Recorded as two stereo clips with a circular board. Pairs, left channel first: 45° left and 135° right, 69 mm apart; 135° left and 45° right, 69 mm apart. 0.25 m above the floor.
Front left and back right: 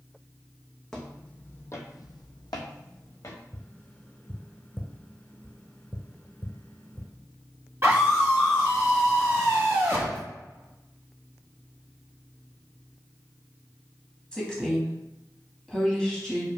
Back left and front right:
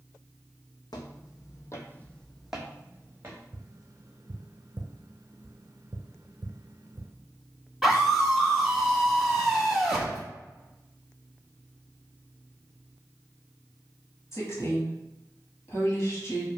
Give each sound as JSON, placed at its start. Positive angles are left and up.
{"t": 0.9, "sound": "footsteps", "azimuth_deg": 130, "distance_m": 1.0}
{"t": 3.5, "sound": "tapping", "azimuth_deg": -15, "distance_m": 0.6}
{"t": 7.8, "sound": "a scream", "azimuth_deg": -125, "distance_m": 1.8}
{"t": 14.3, "sound": "a woman speaking", "azimuth_deg": 120, "distance_m": 1.5}